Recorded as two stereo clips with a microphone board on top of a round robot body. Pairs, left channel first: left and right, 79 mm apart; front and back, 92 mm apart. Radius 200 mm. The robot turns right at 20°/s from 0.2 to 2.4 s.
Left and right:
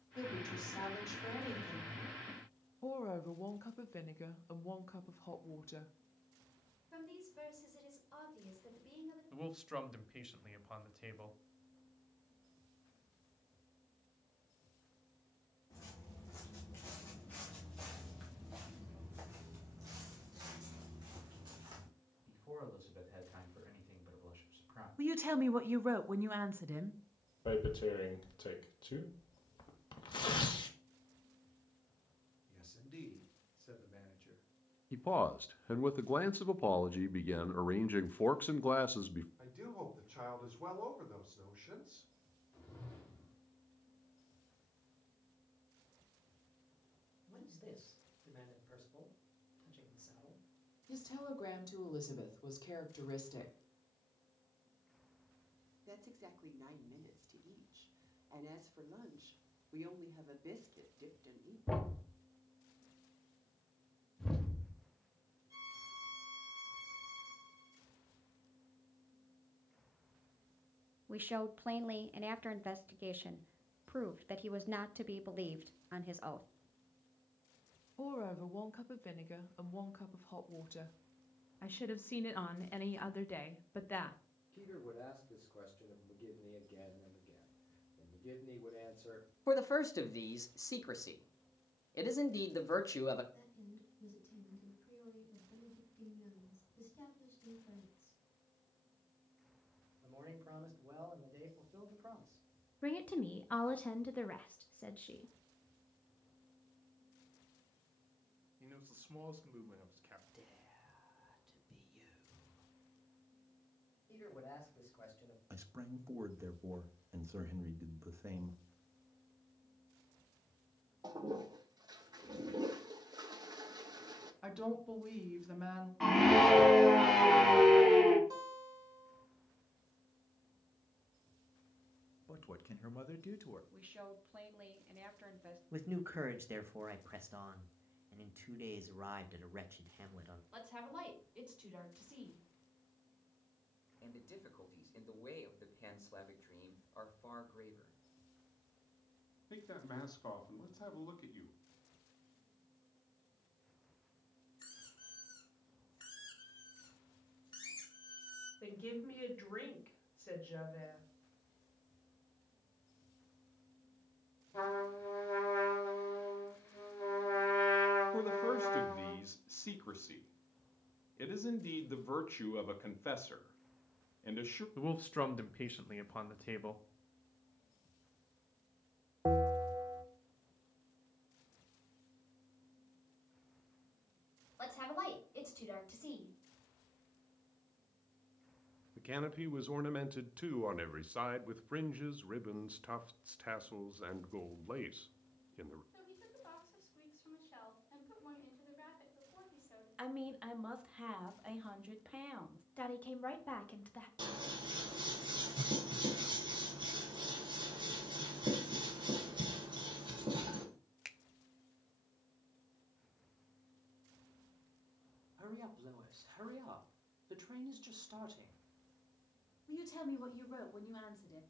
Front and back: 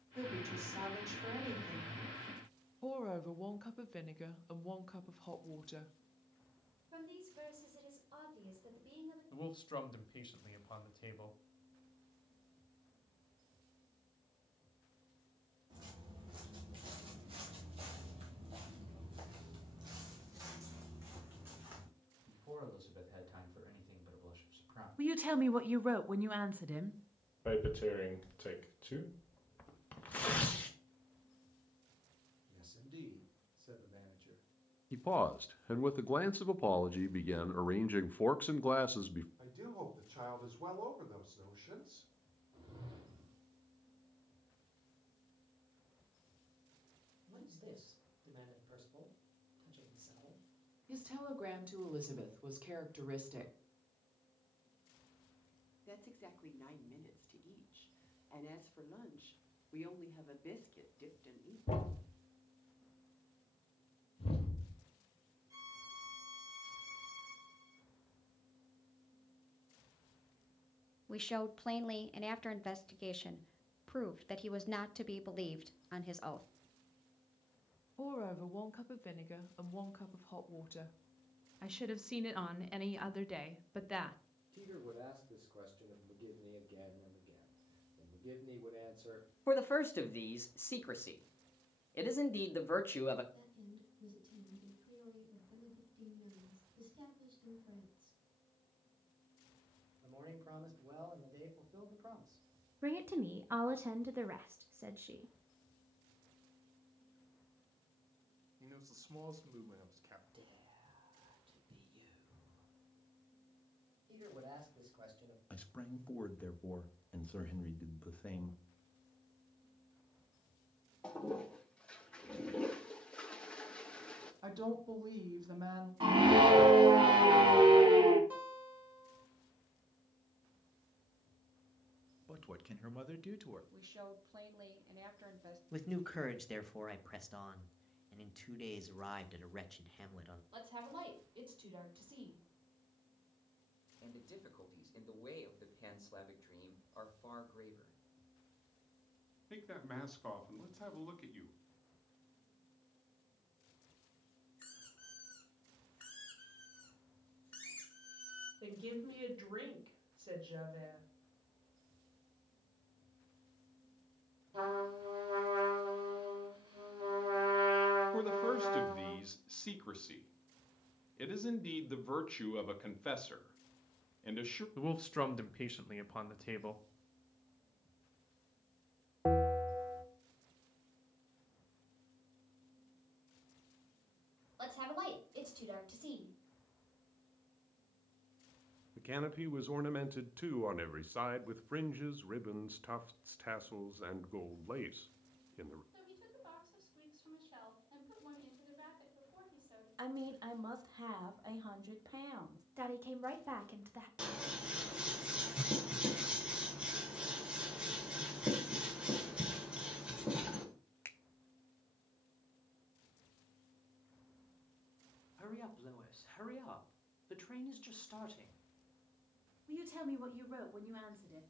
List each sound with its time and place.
0.1 s a woman speaking: 115° left, 3 m; by 2.0 s 150° left, 3 m
2.8 s a woman speaking: 80° left, 0.7 m
6.9 s a woman speaking: straight behind, 3 m
9.3 s a man speaking: 10° right, 1.1 m
15.7 s footsteps: 140° left, 2 m; by 21.9 s 110° right, 2 m
22.3 s a man speaking: 145° right, 3.5 m
25.0 s a woman speaking: 125° right, 0.8 m
27.4 s tearing paper: 70° left, 0.9 m
32.5 s a man speaking: 165° left, 2 m
34.9 s a man speaking: 50° left, 0.7 m
39.4 s a man speaking: 160° right, 3 m
42.5 s a whoosh: 155° left, 3 m
47.3 s a man speaking: 165° left, 2.5 m
50.9 s a woman speaking: 105° left, 1.8 m
55.9 s a woman speaking: 65° right, 1.5 m
61.7 s a thud: 5° left, 0.6 m
65.5 s a violin: 130° right, 1.8 m
71.1 s a woman speaking: 75° right, 0.7 m
78.0 s a woman speaking: 50° left, 0.8 m
81.6 s a woman speaking: 105° left, 1.0 m
84.5 s a man speaking: 150° left, 1.6 m
89.5 s a man speaking: 60° left, 1.1 m
93.3 s a woman speaking: 150° left, 3.5 m
100.0 s a man speaking: 135° right, 2 m
102.8 s a woman speaking: 145° left, 0.8 m
108.6 s a man speaking: 145° right, 1.3 m
110.3 s whispering: 175° right, 1.8 m
114.1 s a man speaking: 150° left, 3 m
115.5 s a man speaking: 65° right, 1.0 m
121.0 s a toilet flushing: 80° right, 0.9 m
124.4 s a woman speaking: 165° right, 1.7 m
126.0 s a scream: straight behind, 2 m
128.3 s a guitar: 115° right, 2.5 m
132.3 s a man speaking: 95° left, 0.9 m
133.7 s a woman speaking: 155° right, 1.6 m
135.7 s a man speaking: 85° right, 1.1 m
140.5 s a woman speaking: 165° right, 2.5 m
144.0 s a man speaking: 45° left, 1.3 m
149.5 s a man speaking: 85° left, 1.5 m
154.6 s a squeak: 70° left, 1.3 m
158.6 s a woman speaking: 155° left, 2.5 m
164.5 s a trumpet: 150° left, 2.5 m
168.1 s a man speaking: 70° left, 1.2 m
174.8 s a man speaking: 65° left, 0.8 m
179.2 s a bell: 110° right, 1.0 m
184.6 s a woman speaking: 150° left, 3 m
189.0 s a man speaking: 140° right, 0.7 m
195.9 s a woman speaking: 150° left, 3 m
200.0 s a woman speaking: 160° right, 1.3 m
202.8 s a woman speaking: 140° left, 1.3 m
204.2 s scissors: 100° right, 1.4 m
211.1 s a finger snap: 15° right, 0.7 m
215.4 s a woman speaking: 75° right, 1.5 m
219.7 s a woman speaking: 115° left, 1.9 m